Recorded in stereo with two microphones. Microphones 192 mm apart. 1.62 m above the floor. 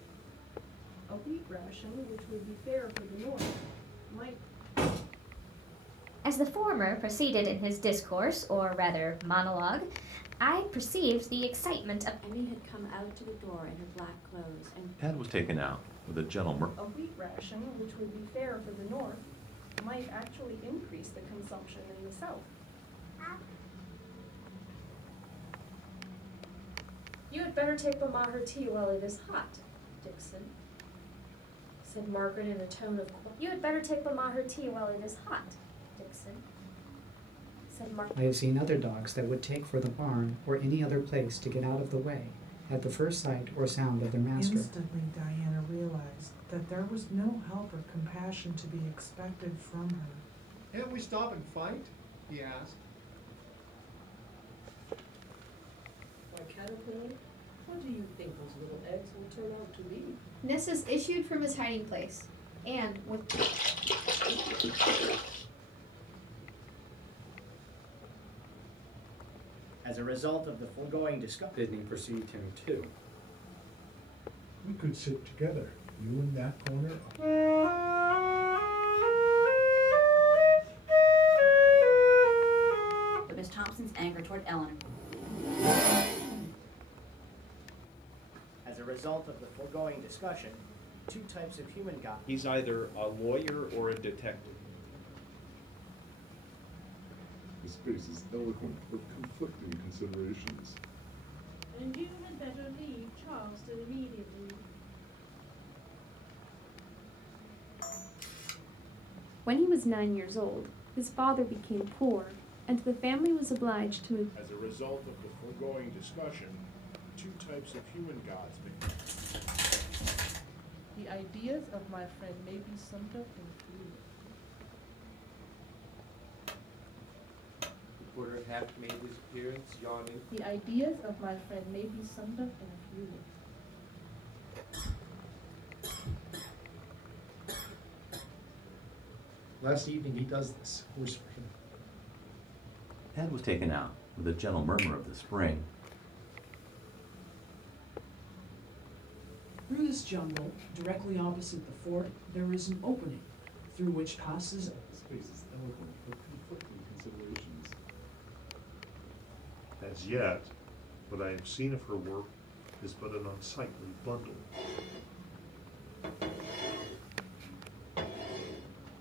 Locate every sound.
1.1 s a woman speaking: 5° right (ahead or behind), 1.5 m
3.4 s an explosion: 30° right (ahead or behind), 1.4 m
4.8 s a door slam: 15° right (ahead or behind), 2 m
6.2 s a woman speaking: 15° right (ahead or behind), 0.7 m
12.2 s a woman speaking: 15° left (ahead or behind), 0.8 m
15.0 s a man speaking: 5° right (ahead or behind), 0.5 m
16.8 s a woman speaking: 5° right (ahead or behind), 1.1 m
23.2 s a child speaking: 10° left (ahead or behind), 0.7 m
27.3 s a woman speaking: 60° right (ahead or behind), 1.8 m
33.4 s a woman speaking: 10° left (ahead or behind), 0.9 m
38.1 s a man speaking: 60° right (ahead or behind), 0.7 m
44.4 s a woman speaking: 10° right (ahead or behind), 1.2 m
50.7 s a man speaking: 50° right (ahead or behind), 0.8 m
56.3 s a woman speaking: 45° right (ahead or behind), 1.0 m
60.4 s a woman speaking: 35° right (ahead or behind), 1.0 m
63.3 s a splash: 45° left (ahead or behind), 0.6 m
69.8 s a man speaking: 80° right, 0.8 m
71.6 s a man speaking: 65° right (ahead or behind), 0.8 m
74.6 s a man speaking: 50° right (ahead or behind), 1.2 m
77.2 s a flute: 35° right (ahead or behind), 2.5 m
83.3 s a woman speaking: 25° right (ahead or behind), 2 m
84.8 s a zipper: 10° right (ahead or behind), 1.9 m
88.7 s a man speaking: 15° right (ahead or behind), 0.7 m
92.3 s a man speaking: 40° left (ahead or behind), 0.5 m
97.6 s a man speaking: 70° right (ahead or behind), 0.9 m
101.7 s a woman speaking: 45° right (ahead or behind), 1.6 m
107.8 s a camera shutter: 45° left (ahead or behind), 0.6 m
109.5 s a woman speaking: 10° right (ahead or behind), 0.5 m
114.3 s a man speaking: 40° left (ahead or behind), 0.6 m
118.8 s tearing paper: 30° right (ahead or behind), 1.1 m
121.0 s a woman speaking: centre (ahead or behind), 0.5 m
126.5 s a clunk: 35° right (ahead or behind), 0.6 m
128.0 s a man speaking: 15° right (ahead or behind), 0.7 m
130.3 s a woman speaking: 10° right (ahead or behind), 1.3 m
134.7 s a cough: 50° right (ahead or behind), 0.8 m
139.6 s a man speaking: 80° right, 0.9 m
143.1 s a man speaking: 15° right (ahead or behind), 0.6 m
144.8 s a finger snap: 20° left (ahead or behind), 0.8 m
149.7 s a woman speaking: 55° right (ahead or behind), 1.2 m
154.9 s a man speaking: 30° right (ahead or behind), 1.7 m
159.8 s a man speaking: 15° right (ahead or behind), 2 m
164.5 s dishes clattering: 30° right (ahead or behind), 1.0 m